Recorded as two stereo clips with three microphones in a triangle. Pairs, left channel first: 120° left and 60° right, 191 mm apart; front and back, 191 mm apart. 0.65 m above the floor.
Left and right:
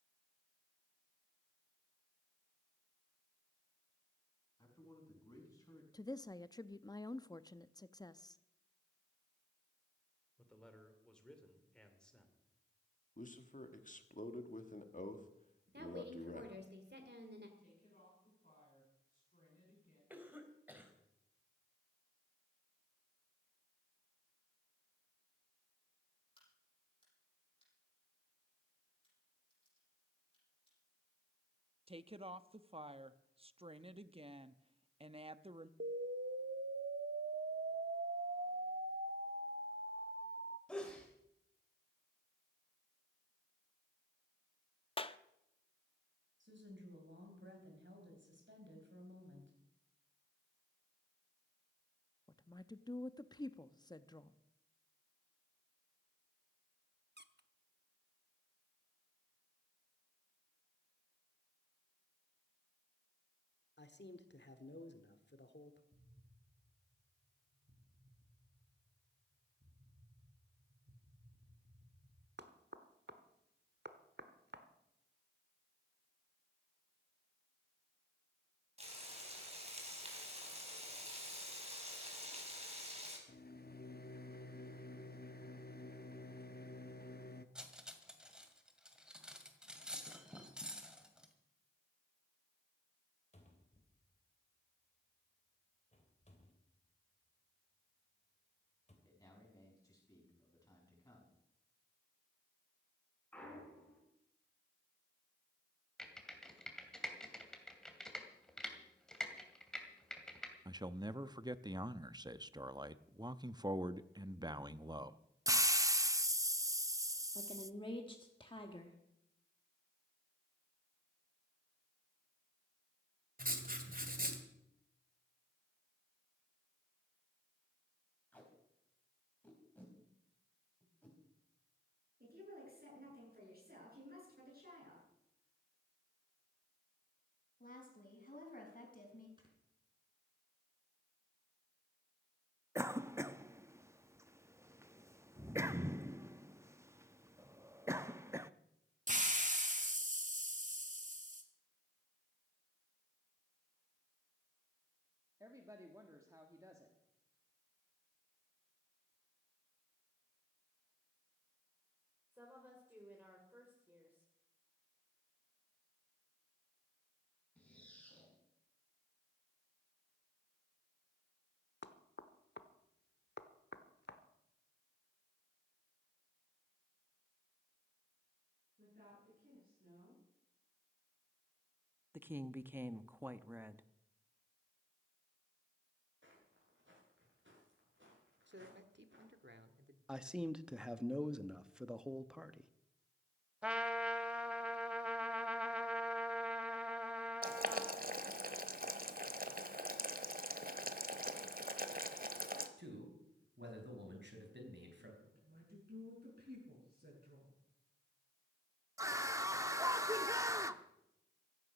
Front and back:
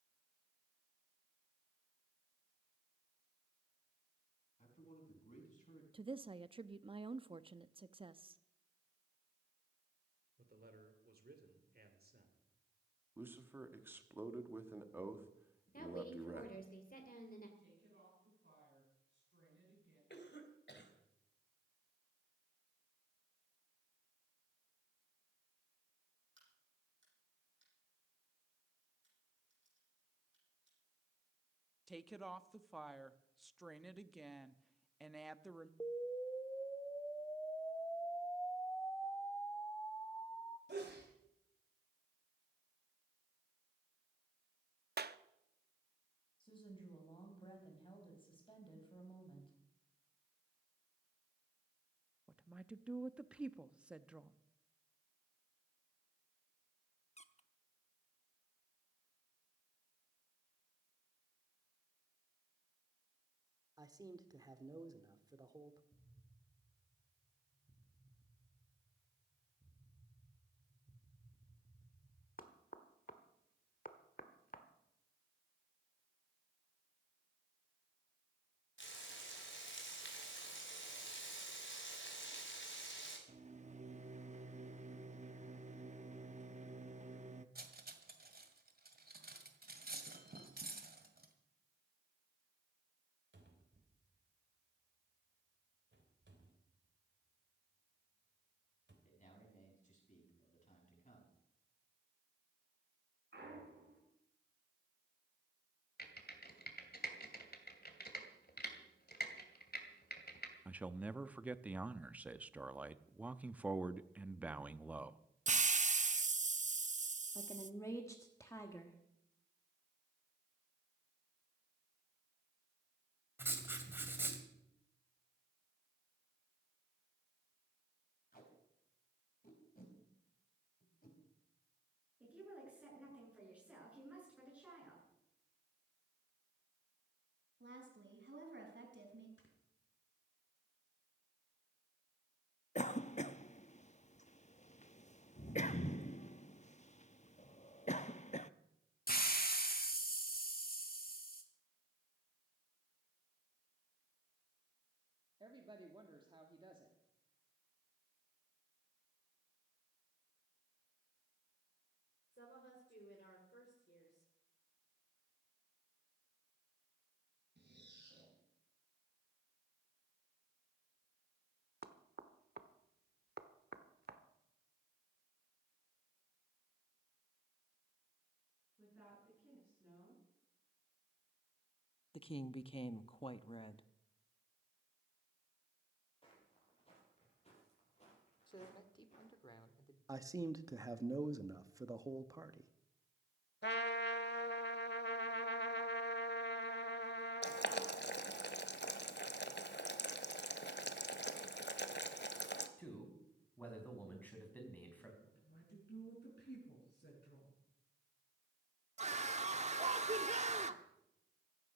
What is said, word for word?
To this I attribute my own fortunate success. But the letter was written and sent. Lucifer exploded with an oath. Without waiting for orders, they sat down in the net. Take it off the fire, strain it again. Take it off the fire, strain it again, and add the rem- Susan drew a long breath and held it suspended for a moment. What am I to do with the people? Said Dron. I seemed to have nose enough for the whole... P- now remains to speak of the time to come. I shall never forget the honor, says Starlight, walking forward and bowing low. Like an enraged tiger. If you will accept nothing for yourself, you must for the child. Lastly, however effective may... Everybody wonders how he does it. Some of us do in our first years. Without the kiss, no? The king became quite red. So they went deep underground. And the... I seemed to have nose enough for the whole party. Two, whether the woman should have been made from... What am I to do with the people? Said Dron.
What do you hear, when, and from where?
4.6 s a man speaking: 50° left, 5.5 m
5.9 s a woman speaking: 165° left, 0.6 m
10.4 s a man speaking: 155° right, 2.5 m
13.2 s a man speaking: 105° left, 1.4 m
15.7 s a woman speaking: 40° right, 1.9 m
17.6 s a woman speaking: 170° left, 7 m
20.1 s a cough: 20° left, 3.5 m
26.4 s a crack: straight behind, 9 m
31.9 s a woman speaking: 90° right, 0.6 m
35.8 s an explosion: 75° right, 0.6 m
40.7 s a sneeze: 155° right, 2.5 m
45.0 s a clap: straight behind, 0.6 m
46.4 s a woman speaking: 65° right, 5 m
52.3 s a woman speaking: 105° left, 0.7 m
57.2 s a squeak: 50° right, 0.7 m
63.8 s a man speaking: 110° left, 1.5 m
65.9 s an explosion: 85° right, 3.5 m
72.4 s knocking: 40° right, 1.3 m
78.8 s frying: 5° right, 4 m
83.3 s a microwave: 135° left, 0.8 m
87.5 s cutlery clinking: 145° right, 2.0 m
93.3 s a cupboard door: 170° left, 3 m
99.0 s a man speaking: 50° left, 6 m
103.3 s a clunk: 155° right, 5 m
106.0 s typing on a keyboard: 35° left, 2.5 m
110.7 s a man speaking: 105° right, 0.6 m
115.5 s a hiss: 135° right, 0.6 m
117.3 s a woman speaking: 70° left, 1.3 m
123.4 s writing: 100° right, 2 m
128.3 s tape being pulled: 40° left, 4 m
132.2 s a woman speaking: 95° right, 9.5 m
137.6 s a woman speaking: 165° left, 5 m
139.4 s snoring: 5° left, 5 m
142.8 s a cough: 5° left, 0.6 m
149.1 s a hiss: 20° right, 1.8 m
155.4 s a woman speaking: 125° right, 1.6 m
162.3 s a woman speaking: 20° left, 2.5 m
167.6 s a squeak: 155° right, 5 m
171.8 s knocking: 145° left, 1.1 m
178.8 s a woman speaking: 100° right, 8.5 m
182.1 s a woman speaking: 5° left, 0.6 m
186.2 s footsteps: 60° right, 7.5 m; by 189.3 s 50° right, 9 m
188.5 s a man speaking: 65° right, 1.3 m
190.1 s a man speaking: 140° right, 0.7 m
193.6 s a trumpet: 25° left, 1.0 m
197.4 s boiling: 20° right, 1.1 m
202.8 s a man speaking: 80° right, 4 m
205.2 s a woman speaking: 30° right, 7.5 m
209.0 s a scream: 135° right, 1.1 m